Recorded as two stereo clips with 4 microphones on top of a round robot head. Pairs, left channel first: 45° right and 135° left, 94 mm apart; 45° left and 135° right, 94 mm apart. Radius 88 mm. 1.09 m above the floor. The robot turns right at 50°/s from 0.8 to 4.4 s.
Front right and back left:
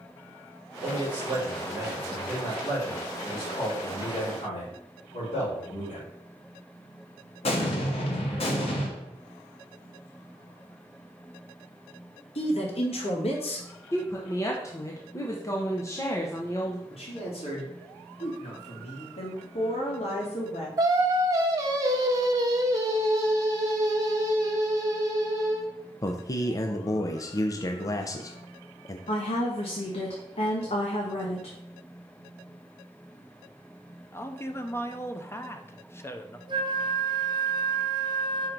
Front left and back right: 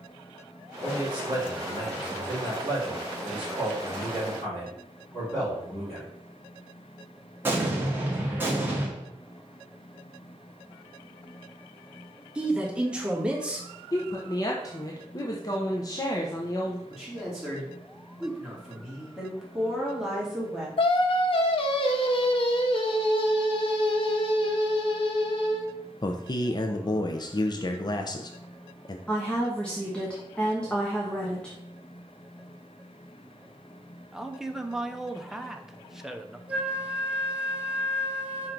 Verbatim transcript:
Only its legend remains, and in that legend it is called the Mugen Kame, or Bell of Mugen. He that intromits? You put me up to it. We was going in shares on the old... She answered, weep not for me. Then poor Eliza wept. Both he and the boys used their glasses, and I have received it, and I have read it. I'll give him my old hat, fair enough.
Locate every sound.
0.8 s a man speaking: 160° left, 3.5 m; by 6.1 s 20° right, 3.5 m
7.4 s an explosion: 65° right, 1.5 m
12.3 s a man speaking: 55° right, 1.3 m
13.9 s a woman speaking: 5° left, 0.8 m
16.9 s a man speaking: 45° right, 2.5 m
19.2 s a woman speaking: 50° right, 1.9 m
20.8 s singing: 75° left, 0.8 m
26.0 s a man speaking: 5° left, 0.5 m
29.1 s a woman speaking: 35° right, 1.0 m
34.1 s a man speaking: 55° right, 0.7 m
36.5 s a flute: 150° left, 1.0 m